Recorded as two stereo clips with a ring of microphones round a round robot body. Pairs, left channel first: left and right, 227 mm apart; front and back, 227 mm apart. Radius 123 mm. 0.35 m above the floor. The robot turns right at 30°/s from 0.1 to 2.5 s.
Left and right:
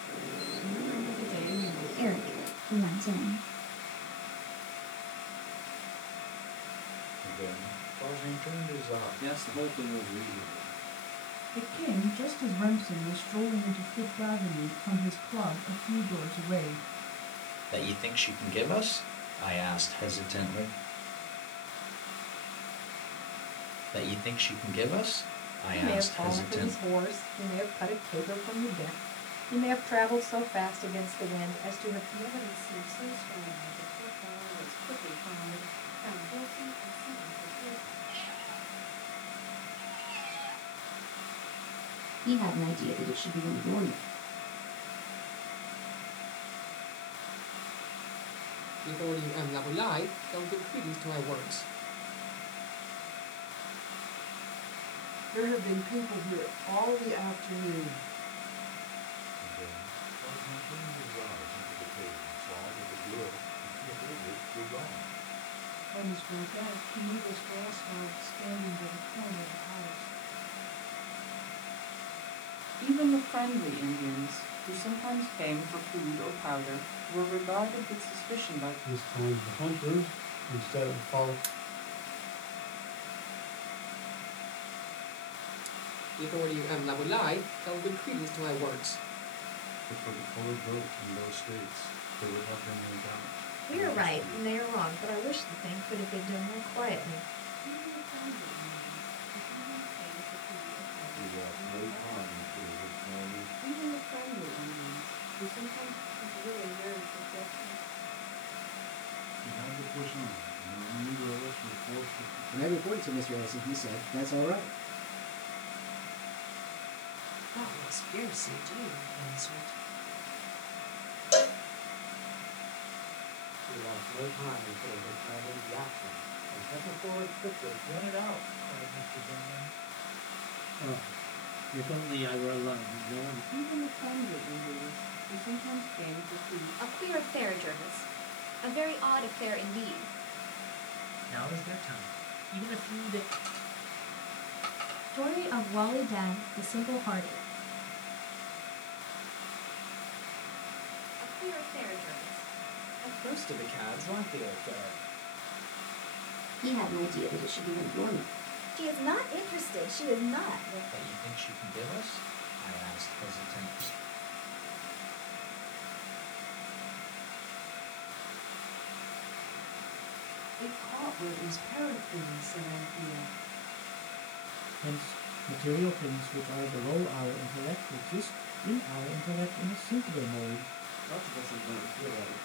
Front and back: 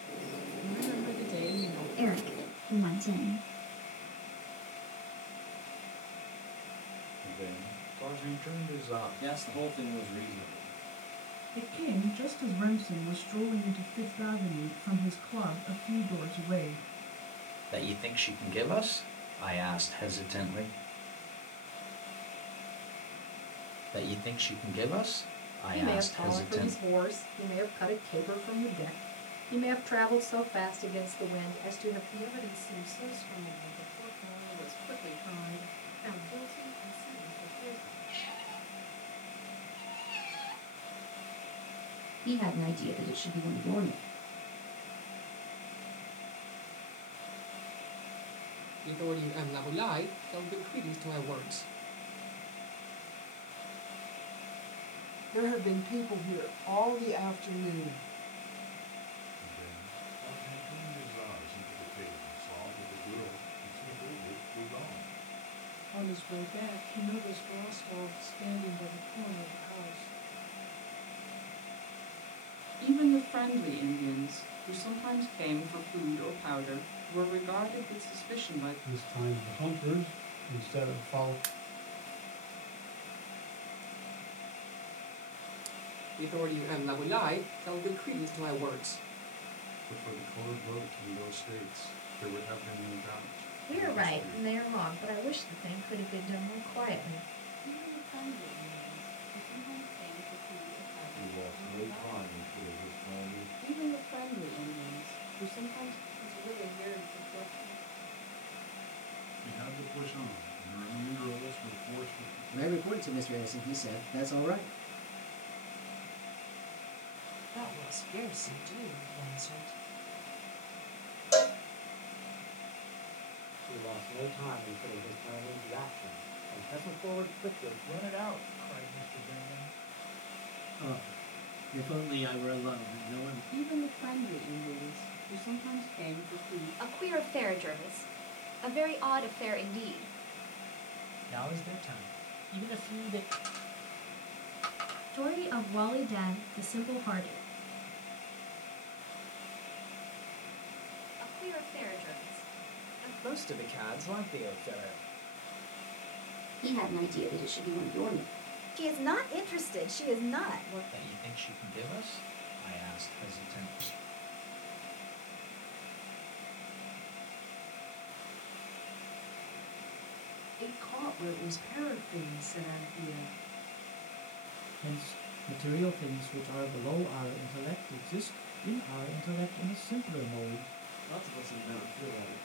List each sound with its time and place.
0.6 s a woman speaking: 90° right, 2 m; by 1.9 s 55° right, 2 m
2.0 s a woman speaking: 45° right, 2.5 m; by 3.4 s 30° right, 2.5 m
7.2 s a man speaking: 115° left, 1.3 m
9.2 s a man speaking: 10° right, 4 m
11.6 s a woman speaking: 165° right, 2 m
17.7 s a man speaking: 105° left, 1.1 m
23.9 s a man speaking: 70° left, 1.0 m
25.7 s a woman speaking: straight ahead, 1.7 m
32.1 s a woman speaking: 10° right, 1.3 m
38.1 s a squeak: 40° right, 0.7 m
42.2 s a woman speaking: 40° right, 1.7 m
48.9 s a man speaking: 135° left, 0.9 m
55.3 s a woman speaking: 60° right, 2 m
59.4 s a man speaking: 10° right, 2.5 m
65.9 s a woman speaking: 20° right, 3.5 m
72.8 s a woman speaking: 165° right, 1.5 m
78.8 s a man speaking: 150° left, 1.5 m
81.4 s a pop: 160° right, 0.8 m
86.2 s a man speaking: 115° left, 1.4 m
89.9 s a man speaking: 135° left, 1.5 m
93.7 s a woman speaking: 45° left, 1.3 m
97.6 s a woman speaking: 40° right, 2 m
101.2 s a man speaking: 55° right, 2.5 m
103.6 s a woman speaking: 40° right, 0.9 m
106.2 s a woman speaking: 165° right, 1.3 m
109.4 s a man speaking: 15° right, 4 m
112.5 s a man speaking: 10° right, 3 m
117.5 s a woman speaking: 80° left, 1.4 m
121.3 s a cowbell: 60° left, 0.9 m
123.7 s a man speaking: 45° right, 0.9 m
127.8 s a man speaking: 50° right, 1.6 m
130.8 s a man speaking: 10° right, 3.5 m
133.5 s a woman speaking: 40° right, 3 m
136.8 s a woman speaking: 105° right, 1.2 m
141.3 s a man speaking: 115° right, 1.5 m
143.3 s a dropped coin: 35° right, 1.4 m
145.1 s a woman speaking: 165° right, 2 m
151.2 s a woman speaking: 10° right, 1.6 m
153.2 s a man speaking: 120° right, 0.9 m
156.6 s a woman speaking: 45° right, 2.5 m
158.8 s a woman speaking: 85° right, 1.1 m
160.9 s a man speaking: 155° left, 1.8 m
163.8 s a clunk: 85° right, 1.4 m
170.6 s a woman speaking: 15° right, 3 m
174.8 s a man speaking: 25° right, 3 m
181.1 s a man speaking: 35° right, 2.5 m